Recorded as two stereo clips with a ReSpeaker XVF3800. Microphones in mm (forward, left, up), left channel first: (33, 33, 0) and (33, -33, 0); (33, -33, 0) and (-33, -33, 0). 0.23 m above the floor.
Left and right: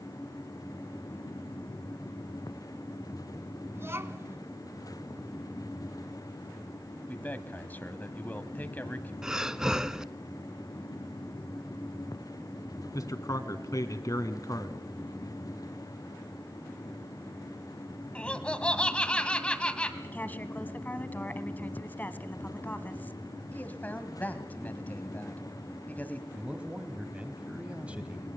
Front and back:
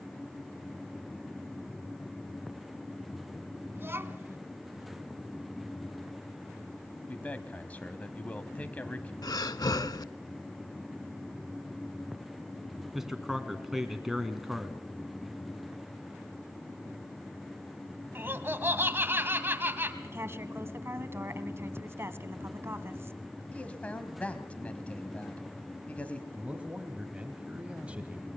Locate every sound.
3.8 s a child speaking: 130° right, 1.4 m
7.1 s a man speaking: 50° left, 1.2 m
9.2 s breathing: 10° right, 0.6 m
12.9 s a man speaking: 95° left, 1.7 m
18.1 s laughter: 155° left, 1.6 m
20.0 s a woman speaking: 145° left, 1.5 m
23.5 s a man speaking: 50° left, 1.4 m
26.4 s a man speaking: 135° right, 1.5 m